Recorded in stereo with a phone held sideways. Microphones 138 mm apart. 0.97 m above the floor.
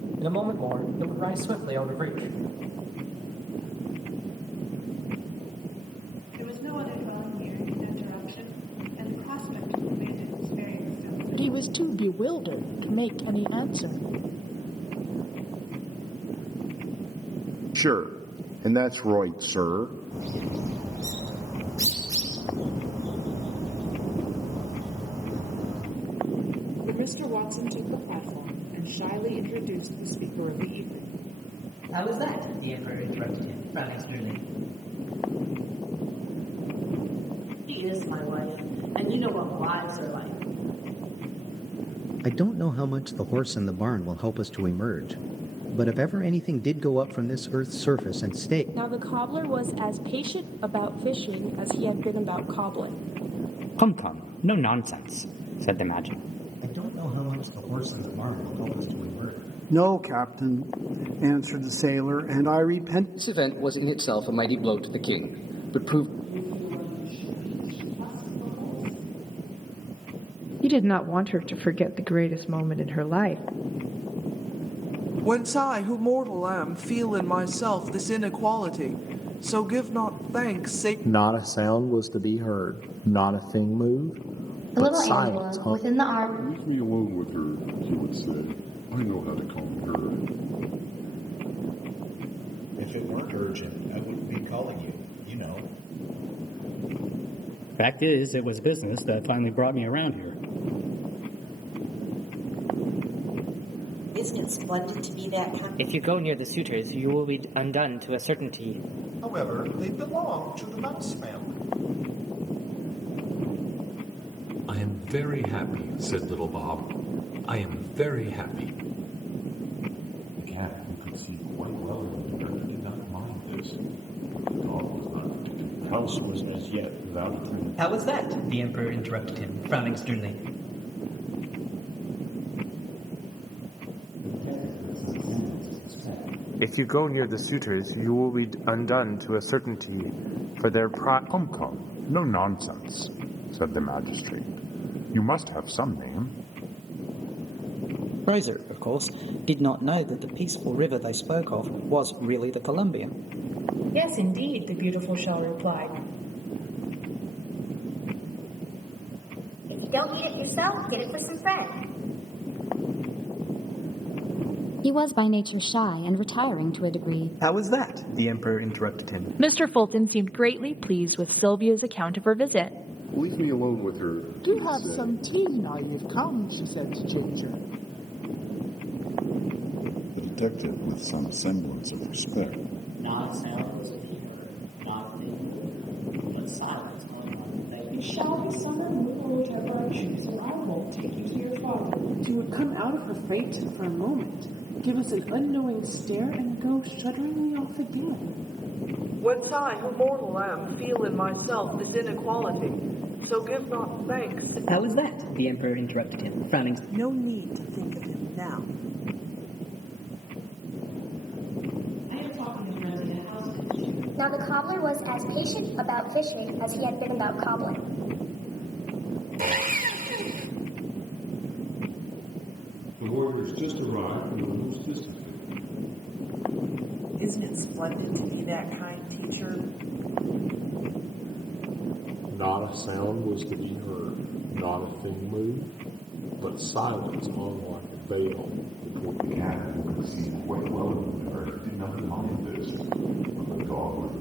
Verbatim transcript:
In a moment more, it would rise swiftly out of reach. There was no other dwelling here in interruption, and the prospect of abandoned was very resilient. But he was too bewildered to make any answer. Sure, and that's right, sir. Mister Watson took the platform and shyly introduced the speaker of the evening. How was that? The Emperor interrupted him, frowning sternly. She is my wife, and you know what wives are like. I don't know how much the horse in the barn will help us to emerge, but if ever anything did go up from this earth's surface and stay... Now the cobbler was as patient about fishing as he had been about cobbling. Come, come, no nonsense, said the Magi. I don't know how much the horse in the barn will help us to emerge. No, Captain, answered the sailor, and I repent. This event was in itself a mighty blow to the king, but proved... He did not want her to forget the greatest moment in her life. Whence I, who mortal am, feel in myself this inequality, so give not thanks, sake... Not a sound was to be heard, not a thing moved. The little silence hung within the arm. Leave me alone with her, he would say. I know how to calm her. If it weren't urgent, I wouldn't be calling you, you know. Fact is, it was business that finally brought me around here. Isn't it splendid to be that kind? If you go near the suitors, you will be undone to a certainty. However, they belong to the mouse family. I am very happy, said little Bob. I am very happy. The cat, who could see quite well in the dark, did not mind this. The dog was not particularly. The house was as yet without a tenant. How was that? The Emperor interrupted him, frowning sternly. If you go near the suitors, you will be undone to a certainty, for their pride... Come, come, no nonsense, said the magistrate. You must have some name. Fraser, of course, did not know that the peaceful river they spoke of was really the Columbia. Yes, indeed, the beautiful shell replied. If you don't eat it yourself, get it for some friends. He was by nature shy and retiring to a degree. How was that? The Emperor interrupted him. Mister Fulton seemed greatly pleased with Sylvia's account of her visit. Leave me alone with her. Do have said. Some tea now you've come, she said to Ginger. The detective, with some semblance of respect. Not a sound was a hearer, not a thing, but silence going on. You shall be summoned with whatever I choose, and I won't take you to your father. She would come out of her fate for a moment, give us an unknowing stare, and go shudderingly off again. Whence I, who mortal am, feel in myself this inequality, so give not thanks. How is that? The Emperor interrupted him, frowning. No need to think of him now. I am talking to friends in a house. Now the cobbler was as patient about fishing as he had been about cobbling. The orders just arrived and the most distant. Isn't it splendid to be that kind teacher? Not a sound was to be heard, not a thing moved, but silence hung like a veil. The cat, who could see quite well in the dark, did not mind this, but the dog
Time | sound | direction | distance
0.2 | a man speaking | 40° right (ahead or behind) | 4.5 m
6.4 | a woman speaking | 80° right | 8 m
11.3 | a woman speaking | 35° left (ahead or behind) | 0.9 m
17.8 | a man speaking | 30° right (ahead or behind) | 1.0 m
20.1 | a bird | 25° right (ahead or behind) | 9 m
26.9 | a woman speaking | 85° right | 2.5 m
31.9 | a man speaking | 30° right (ahead or behind) | 7.5 m
37.7 | a woman speaking | 55° right (ahead or behind) | 7.5 m
42.2 | a man speaking | 5° left (ahead or behind) | 0.6 m
48.7 | a woman speaking | 35° right (ahead or behind) | 1.3 m
53.8 | a man speaking | 60° left (ahead or behind) | 0.9 m
56.6 | a man speaking | 55° right (ahead or behind) | 6 m
59.7 | a man speaking | 20° right (ahead or behind) | 0.9 m
63.2 | a man speaking | 35° left (ahead or behind) | 1.3 m
66.2 | a woman speaking | 75° right (ahead or behind) | 8.5 m
70.6 | a woman speaking | 10° left (ahead or behind) | 0.8 m
75.2 | a woman speaking | 5° right (ahead or behind) | 1.2 m
81.0 | a man speaking | 30° left (ahead or behind) | 0.7 m
84.8 | a woman speaking | 30° right (ahead or behind) | 7 m
86.4 | a man speaking | 40° left (ahead or behind) | 1.4 m
92.8 | a man speaking | 65° right (ahead or behind) | 4.5 m
97.8 | a man speaking | 75° left (ahead or behind) | 0.8 m
104.2 | a woman speaking | 50° right (ahead or behind) | 5 m
105.8 | a man speaking | 55° right (ahead or behind) | 0.9 m
109.2 | a man speaking | centre (ahead or behind) | 6 m
114.7 | a man speaking | 5° right (ahead or behind) | 4 m
120.4 | a man speaking | 45° right (ahead or behind) | 5 m
125.8 | a man speaking | 45° right (ahead or behind) | 2 m
127.8 | a man speaking | 5° right (ahead or behind) | 4.5 m
134.2 | a man speaking | 75° right (ahead or behind) | 9 m
136.6 | a man speaking | 25° left (ahead or behind) | 0.7 m
141.3 | a man speaking | 30° left (ahead or behind) | 1.0 m
148.3 | a man speaking | 45° right (ahead or behind) | 1.0 m
153.9 | a woman speaking | 85° right | 3.5 m
159.7 | a woman speaking | 15° right (ahead or behind) | 5 m
164.8 | a woman speaking | 35° left (ahead or behind) | 0.6 m
167.4 | a man speaking | 25° left (ahead or behind) | 1.2 m
169.4 | a woman speaking | 10° left (ahead or behind) | 0.6 m
173.1 | a man speaking | 35° left (ahead or behind) | 2.5 m
174.4 | a woman speaking | 30° left (ahead or behind) | 0.8 m
180.2 | a man speaking | 60° left (ahead or behind) | 1.6 m
183.0 | a man speaking | 70° right (ahead or behind) | 7.5 m
187.9 | a woman speaking | 55° right (ahead or behind) | 7 m
192.2 | a woman speaking | 30° right (ahead or behind) | 1.9 m
199.2 | a woman speaking | 10° right (ahead or behind) | 4 m
204.7 | a man speaking | 70° left (ahead or behind) | 1.3 m
206.9 | a woman speaking | 20° right (ahead or behind) | 1.4 m
212.1 | a woman speaking | 60° right (ahead or behind) | 8 m
214.2 | a woman speaking | 30° right (ahead or behind) | 4.5 m
219.4 | sawing | 90° right | 2.5 m
223.0 | a man speaking | 85° right | 7 m
227.2 | a woman speaking | 15° right (ahead or behind) | 5 m
232.3 | a man speaking | 35° right (ahead or behind) | 2 m
239.2 | a man speaking | 35° right (ahead or behind) | 8 m